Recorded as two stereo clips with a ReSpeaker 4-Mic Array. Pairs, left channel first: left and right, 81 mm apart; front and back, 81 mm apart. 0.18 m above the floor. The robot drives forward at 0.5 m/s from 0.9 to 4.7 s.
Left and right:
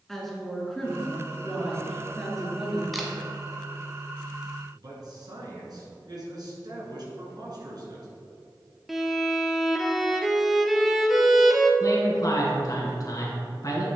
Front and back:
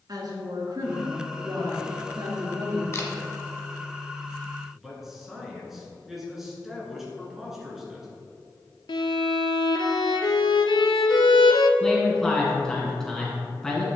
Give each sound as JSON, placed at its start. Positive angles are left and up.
{"t": 0.1, "sound": "a woman speaking", "azimuth_deg": 175, "distance_m": 1.8}
{"t": 2.9, "sound": "a camera shutter", "azimuth_deg": 0, "distance_m": 1.1}
{"t": 4.8, "sound": "a man speaking", "azimuth_deg": -95, "distance_m": 2.0}
{"t": 8.9, "sound": "a violin", "azimuth_deg": 0, "distance_m": 0.6}
{"t": 11.8, "sound": "a man speaking", "azimuth_deg": 80, "distance_m": 2.0}